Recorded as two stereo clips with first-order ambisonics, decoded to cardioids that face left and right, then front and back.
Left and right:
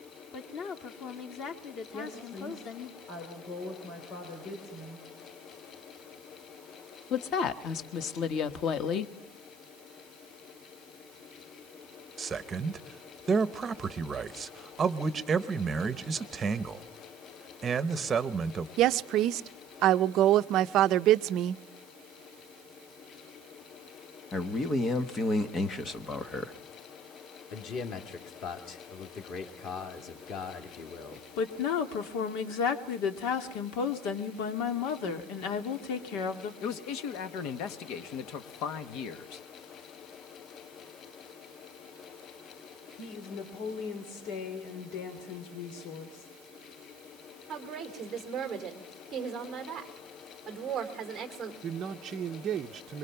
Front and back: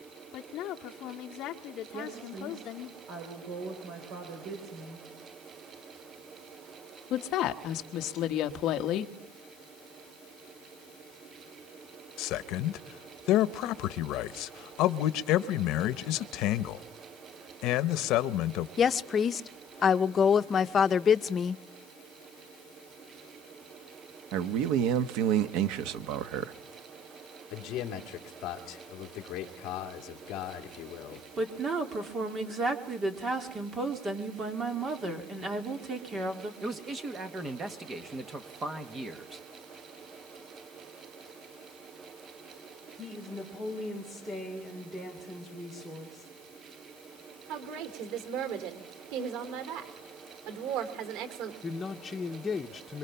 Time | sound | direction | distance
0.3 | a woman speaking | 45° left | 1.9 m
1.9 | a woman speaking | 140° left | 4.5 m
7.1 | a woman speaking | 40° left | 1.3 m
12.2 | a man speaking | 20° right | 0.8 m
18.8 | a woman speaking | 60° right | 0.5 m
24.3 | a man speaking | 160° left | 1.2 m
27.5 | a man speaking | 45° left | 2.5 m
31.4 | a woman speaking | 110° left | 2.5 m
36.6 | a man speaking | 110° left | 1.4 m
43.0 | a woman speaking | 100° left | 3.5 m
47.5 | a woman speaking | 160° right | 3.5 m
51.6 | a man speaking | 60° right | 0.6 m